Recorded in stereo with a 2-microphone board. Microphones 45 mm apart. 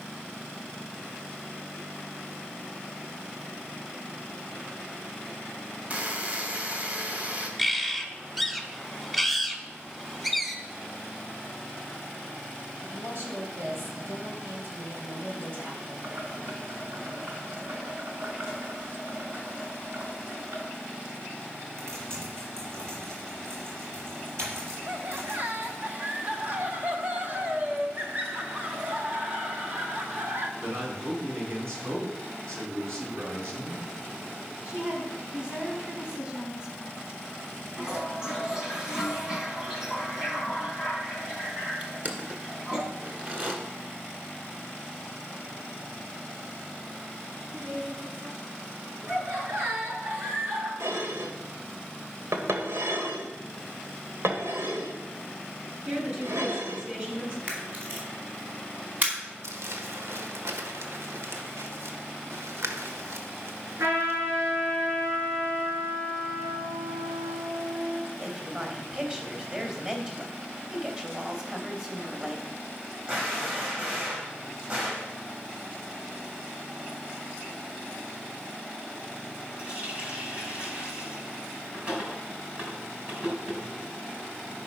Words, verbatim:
But I'm hoping against hope, said Lucy, rising. She had reserved her decisions. Here are the two police stations. Pictures, there's an end to it. You get your walls covered sooner or later.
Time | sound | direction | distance
5.9 | a buzzer | 35° right (ahead or behind) | 2.0 m
7.6 | a bird | 5° right (ahead or behind) | 1.4 m
12.8 | a woman speaking | 55° right (ahead or behind) | 3.5 m
16.0 | boiling | 65° right (ahead or behind) | 3 m
21.8 | typing on a keyboard | 65° right (ahead or behind) | 5.5 m
24.9 | laughter | 40° right (ahead or behind) | 1.4 m
30.6 | a man speaking | 55° right (ahead or behind) | 6.5 m
34.6 | a woman speaking | 25° right (ahead or behind) | 5 m
37.8 | a toilet flushing | 15° right (ahead or behind) | 3 m
41.8 | crushing | 35° right (ahead or behind) | 2.0 m
47.5 | a woman speaking | 70° right (ahead or behind) | 6.5 m
49.1 | laughter | 55° right (ahead or behind) | 6.5 m
50.8 | dishes clattering | 75° right (ahead or behind) | 1.7 m
55.9 | a woman speaking | 40° right (ahead or behind) | 7 m
57.5 | a camera shutter | 45° right (ahead or behind) | 4 m
59.4 | crumpling | 75° right (ahead or behind) | 1.2 m
63.8 | a trumpet | 85° right | 4.5 m
68.2 | a woman speaking | 30° right (ahead or behind) | 3 m
73.1 | a gunshot | 40° right (ahead or behind) | 7 m
79.6 | a running tap | 30° right (ahead or behind) | 5 m